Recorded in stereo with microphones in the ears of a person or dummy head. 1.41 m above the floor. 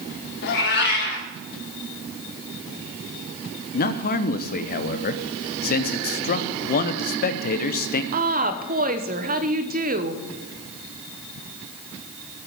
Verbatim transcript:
Not harmlessly, however, since it struck one of the spectators sta- Ah, Poyser, how do you do?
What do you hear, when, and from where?
0.4 s a cat meowing: 60° left (ahead or behind), 1.6 m
3.7 s a man speaking: 50° left (ahead or behind), 0.8 m
8.1 s a woman speaking: 40° right (ahead or behind), 0.9 m